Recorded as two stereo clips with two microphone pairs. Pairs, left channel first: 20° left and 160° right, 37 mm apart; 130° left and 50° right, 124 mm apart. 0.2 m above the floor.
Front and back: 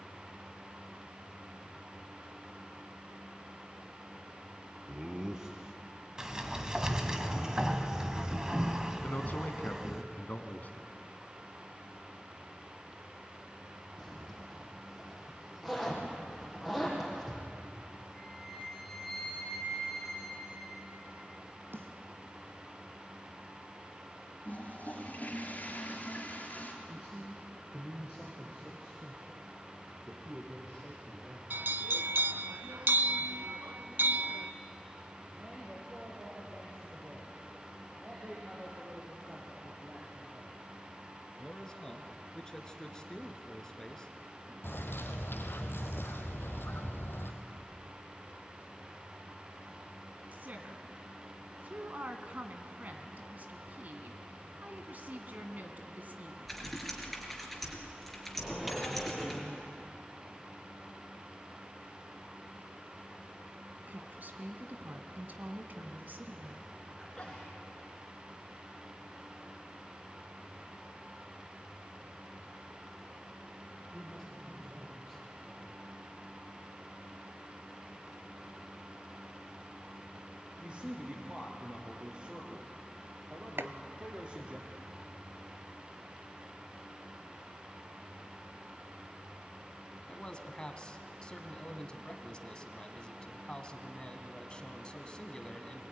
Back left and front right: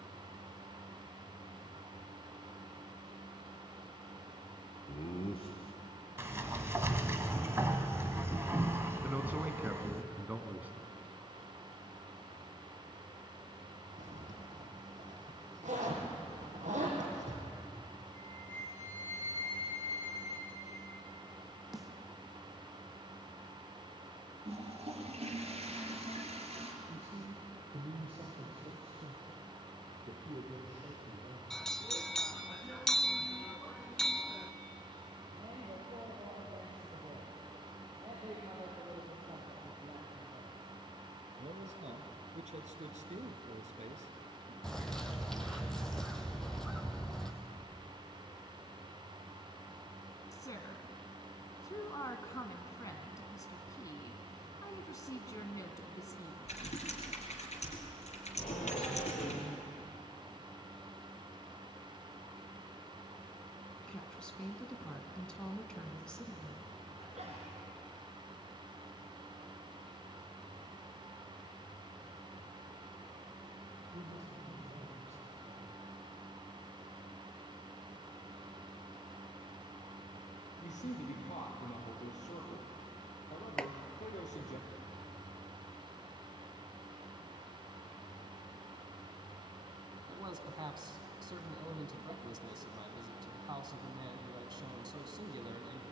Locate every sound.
4.9 s laughter: 135° left, 2 m
6.2 s a sliding door: 100° right, 1.5 m
9.0 s a man speaking: 20° left, 1.7 m
14.0 s a zipper: 70° right, 5.5 m
18.1 s a flute: 65° right, 6.5 m
21.7 s a snare drum: 140° right, 2 m
24.4 s a toilet flushing: 20° right, 3.5 m
26.8 s a man speaking: 90° right, 3.5 m
31.5 s a bell: 145° right, 0.6 m
35.3 s a man speaking: 105° right, 4.5 m
41.4 s a man speaking: 50° right, 2.5 m
44.6 s a bird: 40° left, 1.9 m
50.3 s a woman speaking: straight behind, 1.8 m
56.5 s typing on a keyboard: 110° left, 3.5 m
58.4 s a microwave: 115° left, 4.5 m
63.9 s a woman speaking: 150° right, 1.9 m
67.0 s a sneeze: 50° right, 2.5 m
73.9 s a man speaking: 80° right, 7.5 m
80.6 s a man speaking: 140° left, 4 m
83.6 s chopping: 150° right, 0.9 m
90.1 s a man speaking: 30° right, 1.8 m